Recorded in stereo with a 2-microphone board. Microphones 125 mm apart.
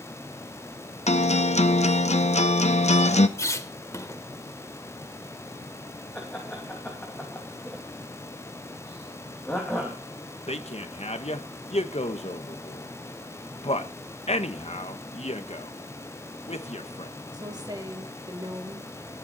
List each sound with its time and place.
1.1 s a guitar: 65° left (ahead or behind), 0.9 m
3.4 s a squeak: 25° left (ahead or behind), 1.4 m
6.1 s laughter: 15° left (ahead or behind), 3 m
10.5 s a man speaking: 60° left (ahead or behind), 1.4 m
17.3 s a woman speaking: 35° right (ahead or behind), 3.5 m